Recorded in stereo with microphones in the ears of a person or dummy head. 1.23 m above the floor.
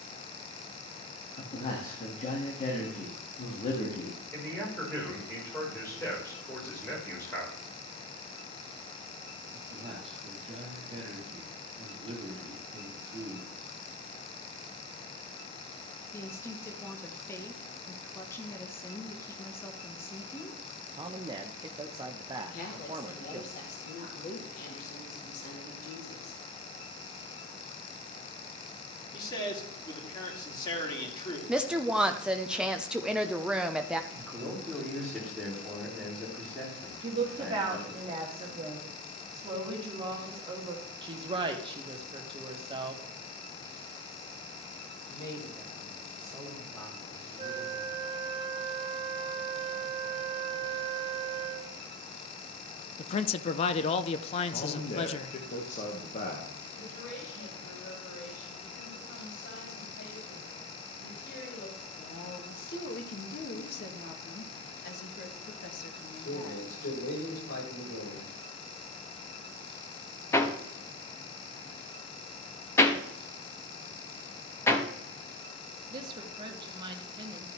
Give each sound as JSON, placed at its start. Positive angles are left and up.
{"t": 1.4, "sound": "a man speaking", "side_deg": 35, "distance_m": 1.6}
{"t": 4.3, "sound": "a man speaking", "side_deg": 10, "distance_m": 4.0}
{"t": 9.5, "sound": "a man speaking", "side_deg": -35, "distance_m": 3.5}
{"t": 16.1, "sound": "a woman speaking", "side_deg": 15, "distance_m": 1.1}
{"t": 21.0, "sound": "a man speaking", "side_deg": -20, "distance_m": 0.7}
{"t": 22.4, "sound": "a woman speaking", "side_deg": 50, "distance_m": 2.5}
{"t": 29.1, "sound": "a man speaking", "side_deg": 30, "distance_m": 2.5}
{"t": 31.5, "sound": "a woman speaking", "side_deg": -5, "distance_m": 0.6}
{"t": 34.1, "sound": "a man speaking", "side_deg": 0, "distance_m": 3.5}
{"t": 37.0, "sound": "a woman speaking", "side_deg": -25, "distance_m": 2.5}
{"t": 41.0, "sound": "a woman speaking", "side_deg": -30, "distance_m": 1.3}
{"t": 45.1, "sound": "a man speaking", "side_deg": 20, "distance_m": 4.0}
{"t": 47.4, "sound": "a flute", "side_deg": -20, "distance_m": 0.5}
{"t": 53.0, "sound": "a man speaking", "side_deg": 40, "distance_m": 0.6}
{"t": 54.5, "sound": "a man speaking", "side_deg": 40, "distance_m": 1.3}
{"t": 56.7, "sound": "a woman speaking", "side_deg": 75, "distance_m": 5.0}
{"t": 62.0, "sound": "a woman speaking", "side_deg": 60, "distance_m": 1.7}
{"t": 66.2, "sound": "a man speaking", "side_deg": 70, "distance_m": 4.5}
{"t": 70.3, "sound": "hammering", "side_deg": 20, "distance_m": 1.1}
{"t": 75.9, "sound": "a woman speaking", "side_deg": -25, "distance_m": 1.4}